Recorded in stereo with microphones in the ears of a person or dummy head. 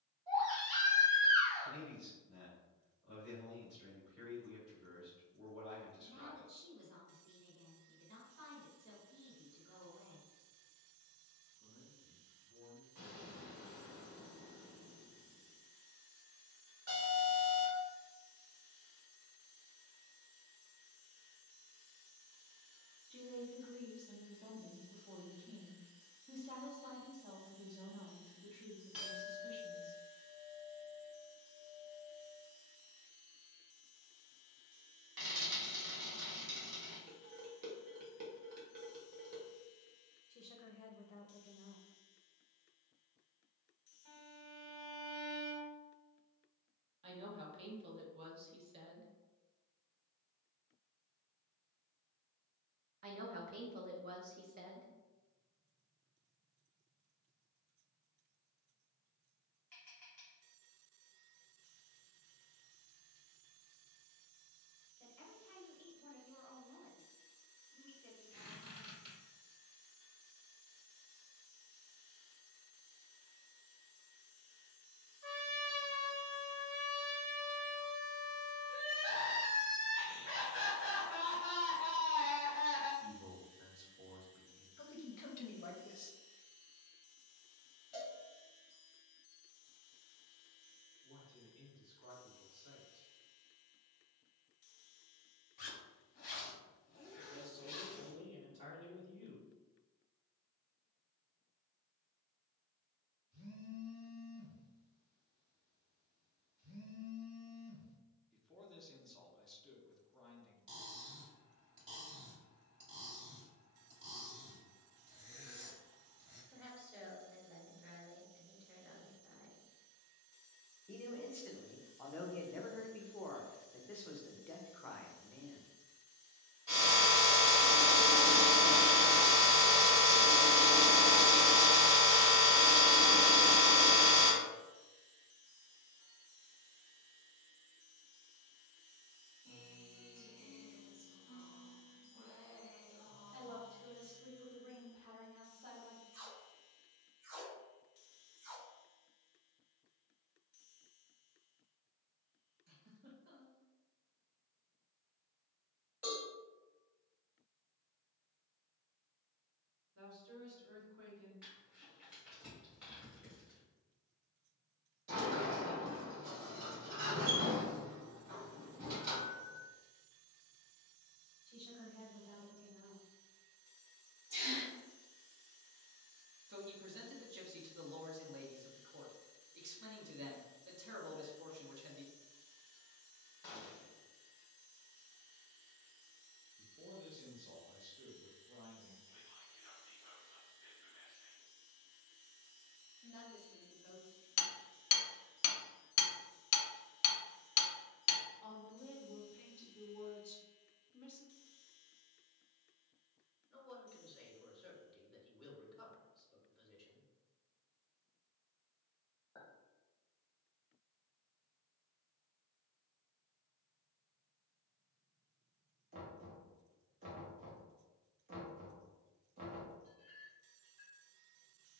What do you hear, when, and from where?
0.3 s a baby crying: 30° right (ahead or behind), 1.5 m
1.6 s a man speaking: 10° right (ahead or behind), 1.8 m
6.0 s a woman speaking: 65° right (ahead or behind), 1.1 m
11.6 s a man speaking: 30° right (ahead or behind), 1.2 m
12.9 s an explosion: 40° right (ahead or behind), 1.4 m
16.9 s an alarm: 50° right (ahead or behind), 1.4 m
23.1 s a woman speaking: 40° right (ahead or behind), 0.8 m
28.9 s a clink: centre (ahead or behind), 0.6 m
35.2 s frying: 65° right (ahead or behind), 1.1 m
37.1 s dishes clattering: 40° right (ahead or behind), 0.6 m
40.3 s a woman speaking: 35° left (ahead or behind), 0.5 m
44.0 s a violin: 75° right (ahead or behind), 1.1 m
47.0 s a woman speaking: 30° right (ahead or behind), 0.8 m
53.0 s a woman speaking: 50° right (ahead or behind), 0.6 m
59.7 s tapping: 5° left (ahead or behind), 1.3 m
65.0 s a woman speaking: 15° left (ahead or behind), 1.1 m
68.3 s a squeak: 25° right (ahead or behind), 1.2 m
75.2 s a trumpet: 60° right (ahead or behind), 1.0 m
78.7 s crying: 40° right (ahead or behind), 1.9 m
83.0 s a man speaking: 75° right (ahead or behind), 0.7 m
84.8 s a man speaking: 50° left (ahead or behind), 0.6 m
87.9 s a cowbell: centre (ahead or behind), 1.6 m
91.0 s a man speaking: 85° right, 1.2 m
95.6 s a zipper: 35° left (ahead or behind), 0.6 m
97.2 s a man speaking: 40° right (ahead or behind), 1.8 m
103.3 s a phone buzzing: 55° right (ahead or behind), 1.6 m
108.3 s a man speaking: centre (ahead or behind), 0.6 m
110.7 s cutlery clinking: 25° right (ahead or behind), 1.4 m
116.5 s a woman speaking: 5° right (ahead or behind), 1.1 m
120.9 s a man speaking: 5° left (ahead or behind), 0.6 m
126.7 s a drill: 10° right (ahead or behind), 1.3 m
139.4 s a guitar: 55° right (ahead or behind), 1.5 m
143.3 s a woman speaking: 35° right (ahead or behind), 1.6 m
146.1 s tape being pulled: 40° right (ahead or behind), 0.9 m
152.7 s a giggle: 55° right (ahead or behind), 0.6 m
156.0 s a cowbell: 15° right (ahead or behind), 1.7 m
159.9 s a woman speaking: 70° right (ahead or behind), 1.1 m
161.4 s crumpling: 10° right (ahead or behind), 1.8 m
165.1 s a sliding door: 40° right (ahead or behind), 1.5 m
171.4 s a woman speaking: 15° right (ahead or behind), 1.9 m
174.3 s a gasp: 35° right (ahead or behind), 1.8 m
176.5 s a man speaking: 55° right (ahead or behind), 0.8 m
183.4 s a gunshot: 30° left (ahead or behind), 0.8 m
186.6 s a man speaking: 55° right (ahead or behind), 0.6 m
189.1 s whispering: 35° right (ahead or behind), 1.5 m
193.0 s a woman speaking: 35° left (ahead or behind), 1.0 m
194.4 s hammering: 65° left (ahead or behind), 0.5 m
198.4 s a woman speaking: 10° left (ahead or behind), 1.0 m
203.5 s a man speaking: 5° left (ahead or behind), 1.1 m
209.3 s a clink: 25° left (ahead or behind), 1.1 m
215.9 s knocking: 45° right (ahead or behind), 0.8 m
219.8 s a clink: 20° right (ahead or behind), 1.7 m